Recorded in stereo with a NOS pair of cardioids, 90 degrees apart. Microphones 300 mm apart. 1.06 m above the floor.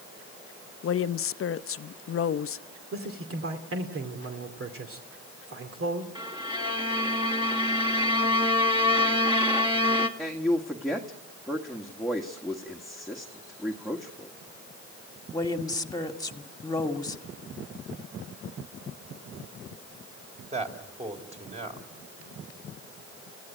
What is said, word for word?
William's spirits rose. With it he can buy anything the money will purchase. Fine clothes. And you'll forget? Bertram's voice was insistent, reproachful. William's spirits rose. That pulled to now.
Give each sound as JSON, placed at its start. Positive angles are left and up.
{"t": 0.8, "sound": "a woman speaking", "azimuth_deg": 45, "distance_m": 0.8}
{"t": 2.9, "sound": "a man speaking", "azimuth_deg": -45, "distance_m": 2.5}
{"t": 6.2, "sound": "a violin", "azimuth_deg": -15, "distance_m": 2.5}
{"t": 10.2, "sound": "a man speaking", "azimuth_deg": 0, "distance_m": 1.8}
{"t": 15.3, "sound": "a woman speaking", "azimuth_deg": 10, "distance_m": 2.0}
{"t": 20.5, "sound": "a man speaking", "azimuth_deg": -20, "distance_m": 4.0}